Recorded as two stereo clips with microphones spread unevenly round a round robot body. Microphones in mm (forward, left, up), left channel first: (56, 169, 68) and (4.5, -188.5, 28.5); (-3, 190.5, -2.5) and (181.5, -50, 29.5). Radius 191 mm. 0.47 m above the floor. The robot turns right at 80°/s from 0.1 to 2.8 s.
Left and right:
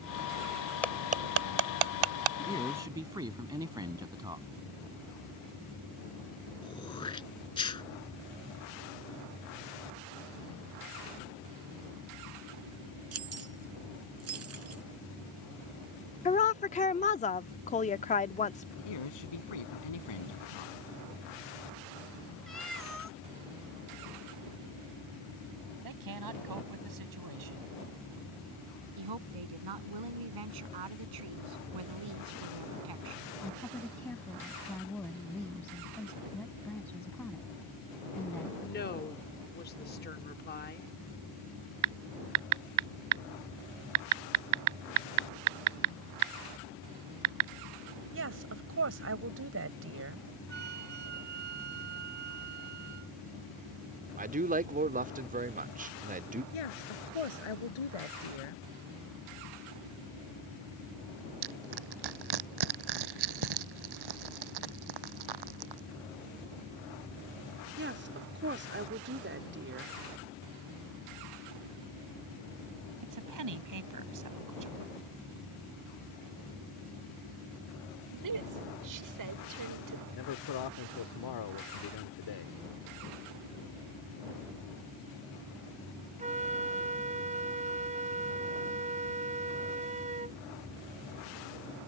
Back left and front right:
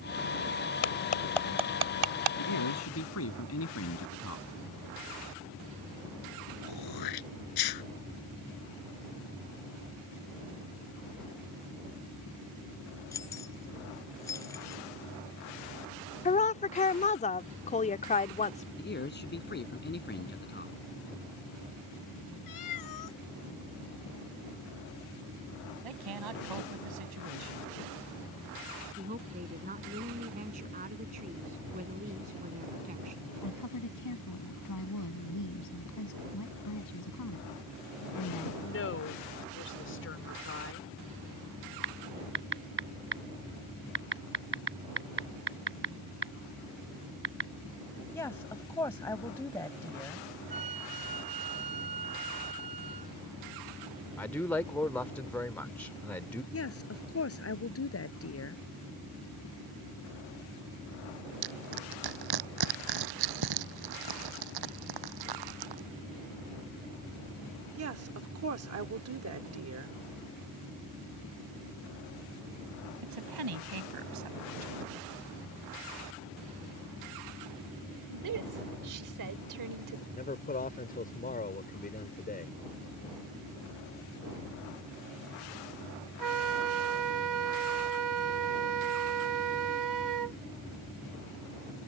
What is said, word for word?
The ears should be free from any fringe at the top. Hurrah for Karamazov! Kolya cried once. The ears should be free from any fringe at the top. They cannot cope with the situation. He hopefully did not willingly venture out of the trees where the leaves were their protection. And covered it carefully with dry wood and leaves and placed wet branches upon it. And then... No, was the stern reply. Yes, of course, I will do that, dear. I do like Lord Lufton very much, and I do... Yes, of course, I will do that, dear. Yes, of course, I will do that, dear. It's a penny paper, said Uncle John. This, she said, turning to... Never put off until tomorrow what can be done today.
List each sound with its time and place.
0.8 s cutlery clinking: 170° left; by 2.3 s 75° right
2.4 s a man speaking: 150° left; by 4.5 s straight behind
6.6 s throat clearing: 160° left
13.1 s keys jangling: 150° right
16.2 s a woman speaking: 145° left
18.8 s a man speaking: 70° left
22.5 s a cat meowing: 170° left
25.8 s a man speaking: 70° right
29.0 s a woman speaking: 120° right
33.4 s a woman speaking: 170° left
38.6 s a woman speaking: 145° left
41.8 s typing on a keyboard: 115° right
48.1 s a woman speaking: 150° right
50.5 s a flute: 55° right
54.2 s a man speaking: 155° right
56.5 s a woman speaking: 85° left
61.4 s crushing: 80° right
67.8 s a woman speaking: 65° right
73.0 s a woman speaking: 65° right
78.1 s a woman speaking: 80° right
80.1 s a man speaking: 75° left
86.2 s a flute: 25° right